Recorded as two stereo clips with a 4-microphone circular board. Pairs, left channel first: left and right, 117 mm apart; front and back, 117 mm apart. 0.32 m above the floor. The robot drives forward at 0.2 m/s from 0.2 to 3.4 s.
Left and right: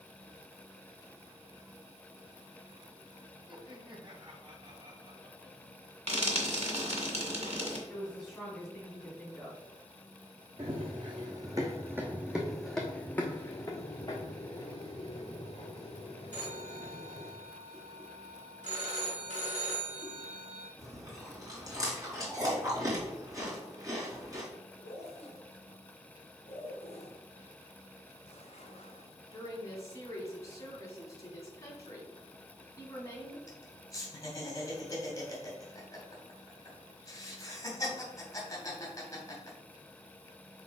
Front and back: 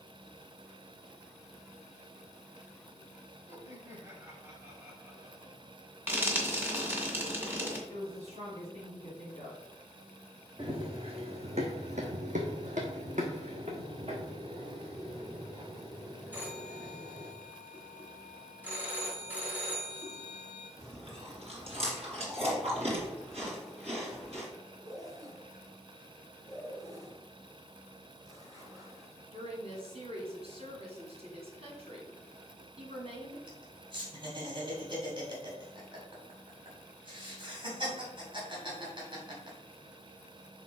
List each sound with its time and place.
3.5 s laughter: 120° right, 2 m
6.1 s frying: 105° right, 1.8 m
7.9 s a woman speaking: 165° left, 2.5 m
10.6 s running footsteps: 130° right, 1.6 m; by 17.3 s 125° left, 3.5 m
16.3 s a phone ringing: 105° right, 2.5 m
20.8 s chewing: 150° right, 3 m
24.8 s a zipper: 120° left, 1.4 m
29.3 s a woman speaking: 150° left, 2.5 m
33.5 s laughter: 145° left, 2.5 m